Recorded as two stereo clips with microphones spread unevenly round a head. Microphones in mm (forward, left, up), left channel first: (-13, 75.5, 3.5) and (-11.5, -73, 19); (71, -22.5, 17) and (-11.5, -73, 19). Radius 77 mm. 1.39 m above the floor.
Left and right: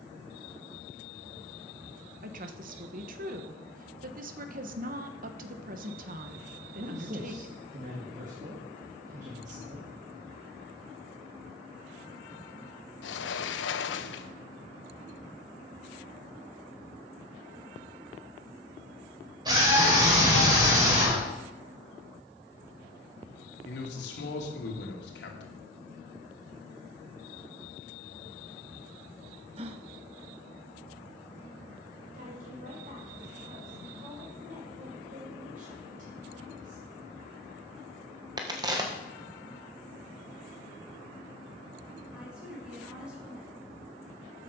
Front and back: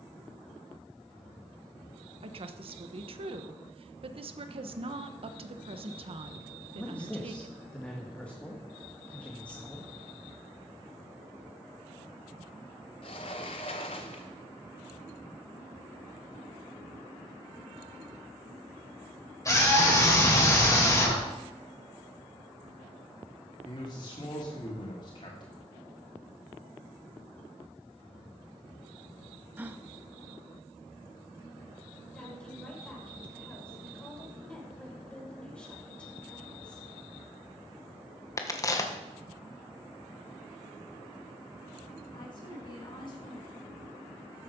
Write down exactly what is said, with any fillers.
I trust this will be true, but this work has not, up to the present time, been What is this? undertaken. The man in the first floor? Can you inside? Use the smallest blue windows, Captain. Daddy came right back to this house and called up Nick for the clearing you shot into the clouds. I'd sooner be an honest woman.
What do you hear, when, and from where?
2.2 s a woman speaking: 125° right, 1.1 m
6.8 s a man speaking: 45° right, 1.9 m
13.0 s a sliding door: 85° left, 0.7 m
19.4 s a scream: 25° right, 7 m
23.6 s a man speaking: 90° left, 3 m
29.6 s a gasp: 90° right, 0.8 m
32.1 s a woman speaking: 50° right, 6 m
38.4 s a crack: 25° right, 1.6 m
42.1 s a woman speaking: 5° right, 5 m